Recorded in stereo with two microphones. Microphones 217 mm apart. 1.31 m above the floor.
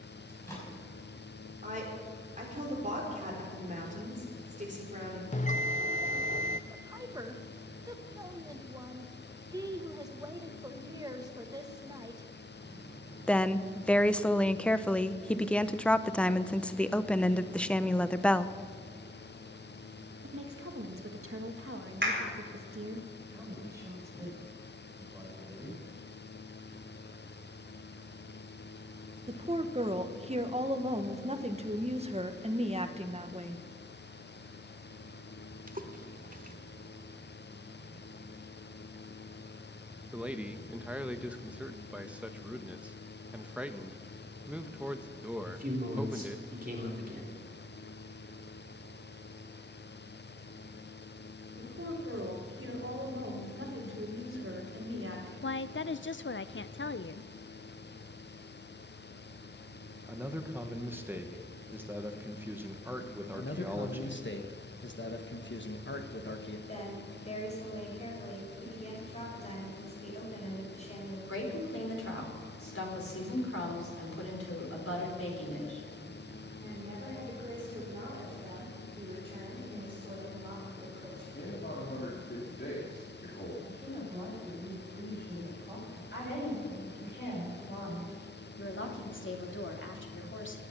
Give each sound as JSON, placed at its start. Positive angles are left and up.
{"t": 0.3, "sound": "a microwave", "side_deg": 10, "distance_m": 6.0}
{"t": 1.6, "sound": "a woman speaking", "side_deg": -35, "distance_m": 4.5}
{"t": 5.3, "sound": "a bell", "side_deg": 35, "distance_m": 0.6}
{"t": 6.7, "sound": "a woman speaking", "side_deg": -15, "distance_m": 1.4}
{"t": 13.3, "sound": "a woman speaking", "side_deg": 5, "distance_m": 0.7}
{"t": 20.2, "sound": "a woman speaking", "side_deg": -80, "distance_m": 1.7}
{"t": 22.0, "sound": "a clap", "side_deg": -55, "distance_m": 4.5}
{"t": 23.3, "sound": "a man speaking", "side_deg": -15, "distance_m": 5.0}
{"t": 29.3, "sound": "a woman speaking", "side_deg": -30, "distance_m": 1.3}
{"t": 35.7, "sound": "a splash", "side_deg": -40, "distance_m": 1.1}
{"t": 40.1, "sound": "a man speaking", "side_deg": -5, "distance_m": 0.9}
{"t": 45.5, "sound": "a man speaking", "side_deg": -40, "distance_m": 3.5}
{"t": 51.6, "sound": "a woman speaking", "side_deg": -70, "distance_m": 4.0}
{"t": 55.4, "sound": "a woman speaking", "side_deg": 60, "distance_m": 0.6}
{"t": 60.1, "sound": "a man speaking", "side_deg": -10, "distance_m": 1.3}
{"t": 63.4, "sound": "a man speaking", "side_deg": 60, "distance_m": 1.3}
{"t": 66.7, "sound": "a woman speaking", "side_deg": 30, "distance_m": 6.0}
{"t": 71.3, "sound": "a woman speaking", "side_deg": 90, "distance_m": 4.5}
{"t": 76.6, "sound": "a woman speaking", "side_deg": -25, "distance_m": 5.0}
{"t": 81.3, "sound": "a man speaking", "side_deg": 50, "distance_m": 2.5}
{"t": 83.7, "sound": "a woman speaking", "side_deg": -20, "distance_m": 8.0}
{"t": 86.1, "sound": "a woman speaking", "side_deg": 50, "distance_m": 8.0}
{"t": 88.6, "sound": "a woman speaking", "side_deg": 65, "distance_m": 2.5}